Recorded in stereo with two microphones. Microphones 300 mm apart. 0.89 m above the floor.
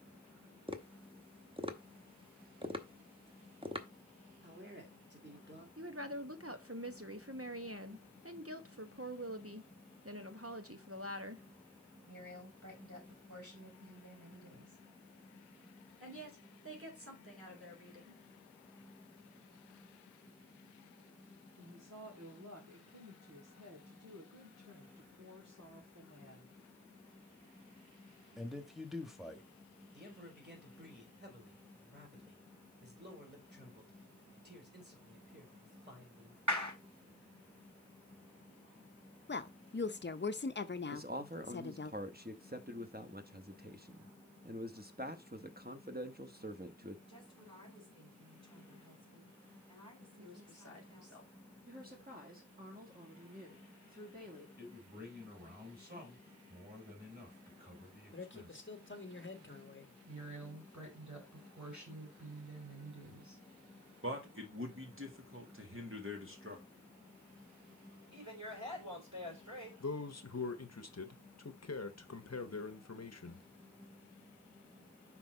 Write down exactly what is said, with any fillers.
I'll wear it to be blunt. You would rather look out for misery for Marianne, and guilt for poor Willoughby, than an apology for the latter. Muriel brightened up before she repeated it many days. And yet, they get something out of their reading. When he saw ill luck, it came into his head to do a good turn to the poor, sorrowful man. And if you do fight? The Emperor began to breathe heavily and rapidly. His lower lip trembled, and tears instantly appeared in his fine blue. Well, you'll stare worse than ever now, His offer on his part she accepted without much hesitation, and was dispatched with a confidential servant to a... Just what I was thinking, returned her husband, and I was he was beside himself. To her surprise, Arnold only knew, through Bailey. It would bring in around some, more than enough to cover the expense. Better keep a still tongue in your head, Conway. Muriel brightened up before she repeated their many days. But it would be difficult to hinder their destruction. Even your head won't stand straight. Those who were interested took care to compare their information.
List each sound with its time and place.
0.7 s tapping: 15° right (ahead or behind), 0.9 m
4.4 s a man speaking: 35° right (ahead or behind), 2.5 m
5.8 s a woman speaking: 50° right (ahead or behind), 1.0 m
12.1 s a woman speaking: 75° right (ahead or behind), 4.5 m
16.0 s a woman speaking: 45° right (ahead or behind), 3.5 m
21.6 s a woman speaking: 60° right (ahead or behind), 1.8 m
28.4 s a man speaking: centre (ahead or behind), 1.2 m
29.9 s a man speaking: 35° right (ahead or behind), 3.5 m
36.5 s a clap: 70° right (ahead or behind), 5 m
39.3 s a woman speaking: 35° left (ahead or behind), 0.6 m
40.9 s a man speaking: 30° right (ahead or behind), 1.0 m
47.1 s a woman speaking: 65° right (ahead or behind), 5 m
50.2 s a woman speaking: 50° right (ahead or behind), 4 m
51.7 s a woman speaking: 30° right (ahead or behind), 2.0 m
54.6 s a man speaking: 30° right (ahead or behind), 3.5 m
58.1 s a man speaking: 40° left (ahead or behind), 1.4 m
60.1 s a woman speaking: 70° right (ahead or behind), 5 m
64.0 s a man speaking: 45° right (ahead or behind), 2 m
68.1 s a man speaking: 65° right (ahead or behind), 5 m
69.8 s a man speaking: 60° left (ahead or behind), 1.0 m